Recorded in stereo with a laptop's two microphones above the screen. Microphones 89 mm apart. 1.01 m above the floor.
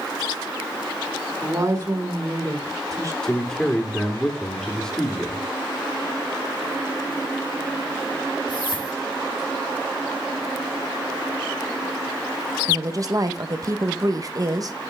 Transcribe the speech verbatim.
Elijah made a petition and carried them with him to the studio. The religious life of the people of Greece is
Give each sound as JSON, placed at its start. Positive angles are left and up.
{"t": 1.4, "sound": "a woman speaking", "side_deg": -40, "distance_m": 3.0}
{"t": 3.2, "sound": "a man speaking", "side_deg": 10, "distance_m": 2.0}
{"t": 8.5, "sound": "a whoosh", "side_deg": 65, "distance_m": 2.0}
{"t": 12.7, "sound": "a woman speaking", "side_deg": -40, "distance_m": 1.1}